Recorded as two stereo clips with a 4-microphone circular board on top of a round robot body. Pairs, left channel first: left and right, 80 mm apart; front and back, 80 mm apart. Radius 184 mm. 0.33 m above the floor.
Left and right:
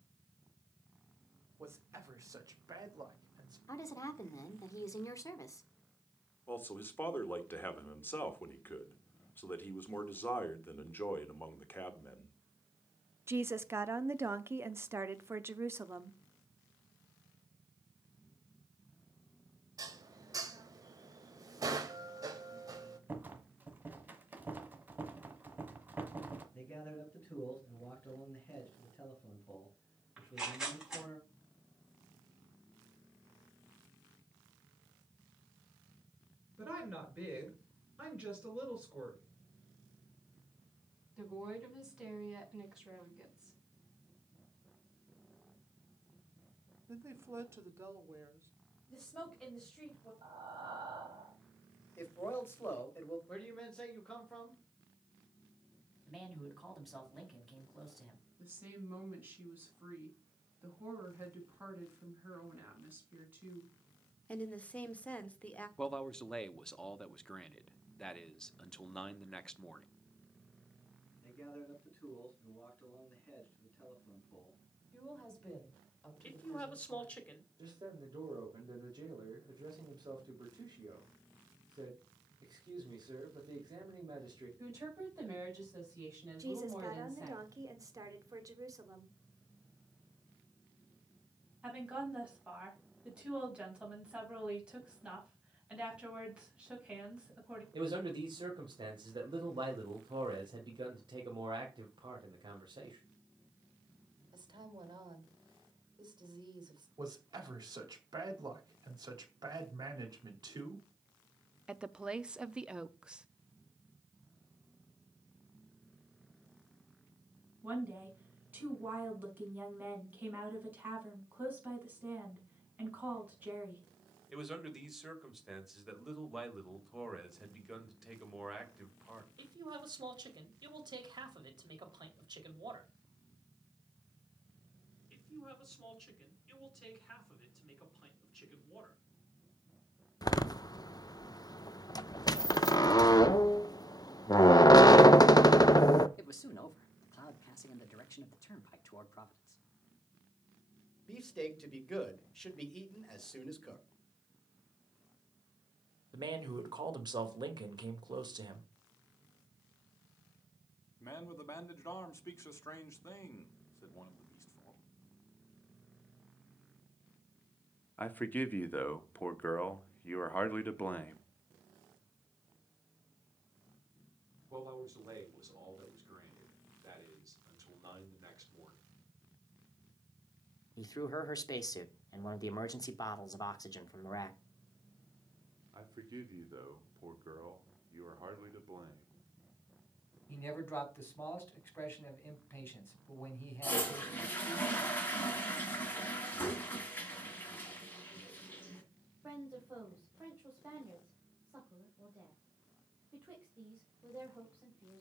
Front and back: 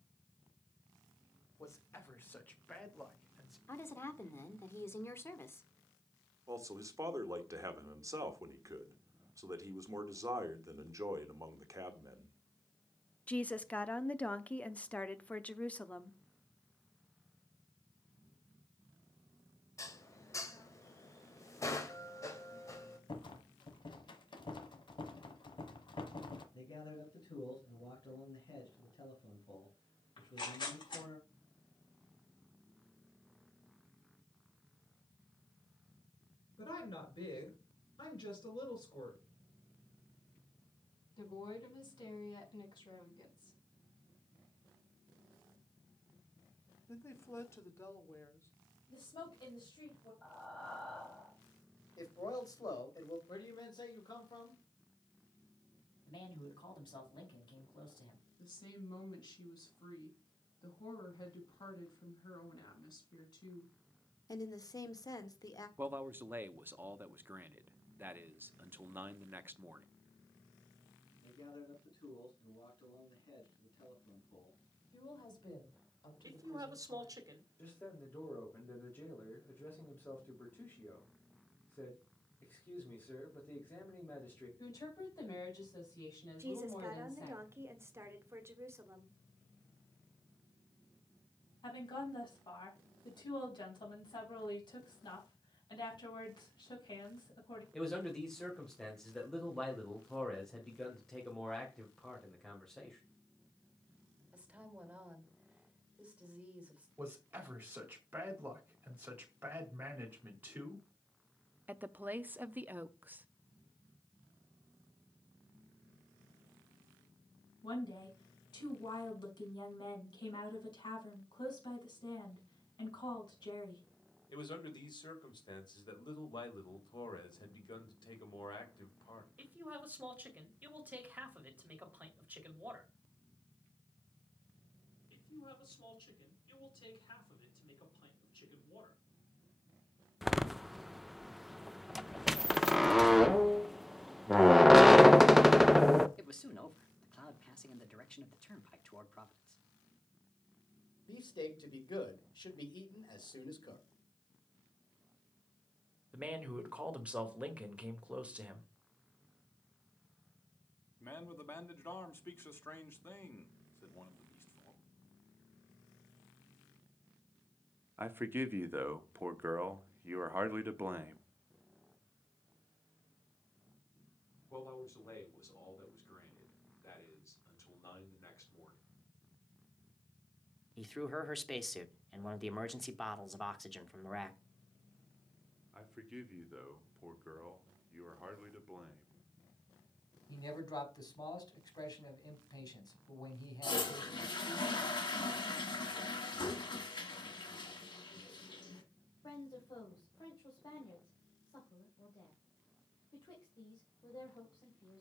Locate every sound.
1.6 s a man speaking: 40° right, 2.5 m; by 3.6 s 95° right, 2.5 m
3.7 s a woman speaking: 50° left, 1.5 m
6.5 s a man speaking: 145° left, 1.6 m
13.3 s a woman speaking: 60° right, 1.0 m
19.8 s dishes clattering: 50° right, 1.4 m
23.1 s a rattle: 20° right, 1.1 m
26.5 s a man speaking: 20° left, 4.5 m
30.2 s tearing paper: 10° right, 5 m
36.6 s a woman speaking: 15° right, 5.5 m
41.2 s a woman speaking: 10° right, 5 m
46.9 s a woman speaking: 45° right, 1.9 m
48.9 s a woman speaking: 5° left, 3.5 m
50.2 s breathing: 80° right, 3 m
52.0 s a man speaking: 30° left, 2.5 m
53.3 s a man speaking: 10° left, 2.0 m
56.1 s a man speaking: straight ahead, 4 m
58.4 s a woman speaking: 25° right, 4.5 m
64.3 s a woman speaking: 20° left, 1.5 m
65.8 s a man speaking: 160° left, 1.0 m
71.2 s a man speaking: 15° left, 5 m
74.9 s a woman speaking: 10° left, 4.5 m
76.2 s a man speaking: 160° left, 2 m
77.6 s a man speaking: 60° right, 3 m
84.6 s a woman speaking: 40° right, 4 m
86.4 s a woman speaking: 130° right, 2 m
91.6 s a woman speaking: 15° right, 3.5 m
97.7 s a man speaking: 85° right, 2 m
104.3 s a woman speaking: 105° right, 3 m
107.0 s a man speaking: 115° right, 2.5 m
111.7 s a woman speaking: 155° right, 0.8 m
117.6 s a woman speaking: 20° right, 4.5 m
124.3 s a man speaking: 5° right, 2 m
129.4 s a man speaking: 110° right, 2.5 m
135.1 s a man speaking: 5° left, 4.5 m
140.2 s a door slam: 95° left, 0.6 m
146.2 s a man speaking: 70° left, 1.3 m
151.1 s a man speaking: 5° left, 2 m
156.1 s a man speaking: 105° right, 2.0 m
161.0 s a man speaking: 50° left, 1.3 m
168.0 s a man speaking: 140° left, 1.2 m
174.5 s a man speaking: 50° right, 3.5 m
180.8 s a man speaking: 90° left, 1.3 m
185.7 s a man speaking: 100° right, 1.5 m
190.3 s a man speaking: 25° left, 3 m
193.6 s a toilet flushing: 20° left, 1.8 m
199.2 s a woman speaking: 25° right, 2.5 m